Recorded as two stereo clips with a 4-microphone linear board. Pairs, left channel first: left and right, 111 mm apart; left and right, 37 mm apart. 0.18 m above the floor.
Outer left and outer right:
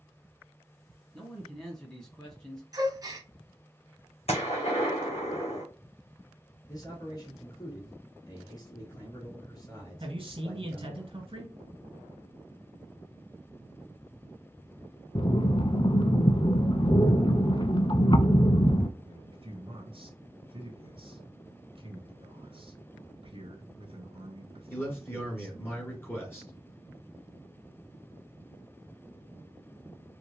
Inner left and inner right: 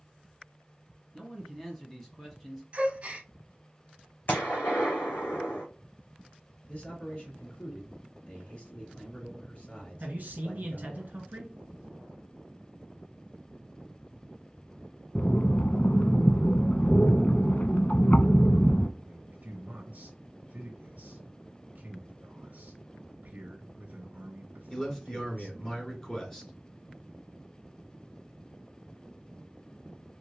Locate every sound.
1.1 s a man speaking: 5° left (ahead or behind), 1.1 m
2.7 s a gasp: 35° right (ahead or behind), 1.1 m
4.3 s a gunshot: 65° left (ahead or behind), 2 m
6.7 s a man speaking: 35° left (ahead or behind), 3 m
10.0 s a man speaking: 55° right (ahead or behind), 2 m
15.2 s breathing: 50° left (ahead or behind), 0.5 m
19.0 s a man speaking: 50° right (ahead or behind), 1.6 m
24.7 s a man speaking: 20° left (ahead or behind), 2.5 m